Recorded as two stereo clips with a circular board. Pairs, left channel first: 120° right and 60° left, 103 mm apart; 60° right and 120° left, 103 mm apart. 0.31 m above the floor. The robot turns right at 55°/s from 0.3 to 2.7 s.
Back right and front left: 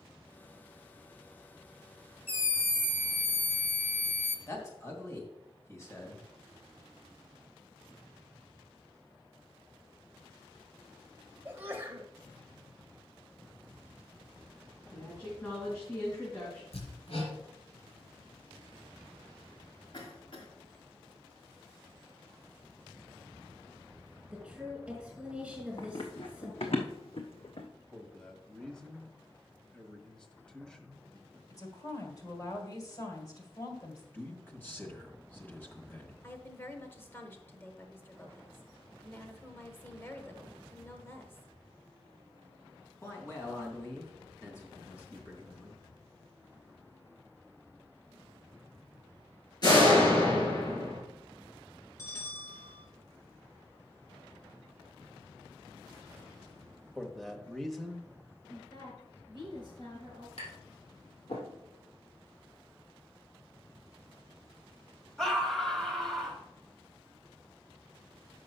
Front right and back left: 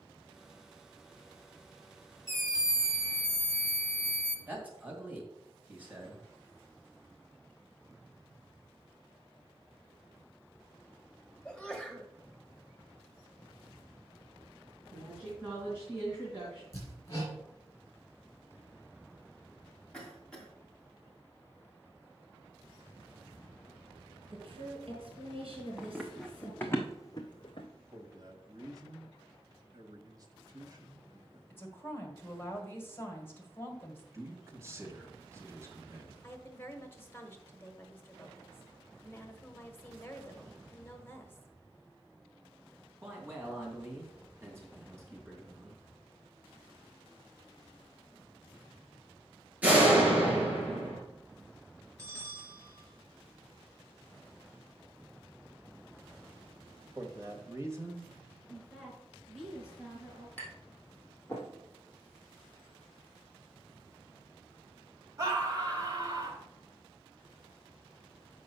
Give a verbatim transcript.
"That's ugly," he said. Let's acknowledge the introduction. The true explanation of this sentence. For that reason, every institution. It's a crime to allow these signs to flaunt them. Do you consider such as companion? I have been very much astonished today by Mister Lopez, a man of whom I have seen very little and no less. Quite well, I believe, answered the housekeeper gently. For that reason? In fact, Venus found her also. Ah!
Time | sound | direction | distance
2.3 | a scream | 30° left | 1.0 m
4.5 | a man speaking | 175° right | 2.5 m
11.4 | a sneeze | 15° left | 1.0 m
14.9 | a woman speaking | 170° right | 2.5 m
16.7 | hammering | 120° right | 3.5 m
19.9 | a cough | 140° right | 3 m
24.3 | a woman speaking | 140° left | 4.5 m
25.8 | running footsteps | 155° right | 1.3 m
27.9 | a man speaking | 160° left | 1.4 m
31.5 | a woman speaking | 115° right | 1.8 m
34.1 | a man speaking | 175° left | 1.7 m
36.2 | a woman speaking | 90° right | 1.1 m
43.0 | a man speaking | straight behind | 3 m
49.6 | a door slam | 165° right | 3.5 m
52.0 | a bell | straight behind | 2.5 m
57.0 | a man speaking | 155° left | 1.1 m
58.5 | a woman speaking | 160° right | 5 m
60.4 | tapping | 135° right | 3 m
65.2 | a scream | 155° left | 1.9 m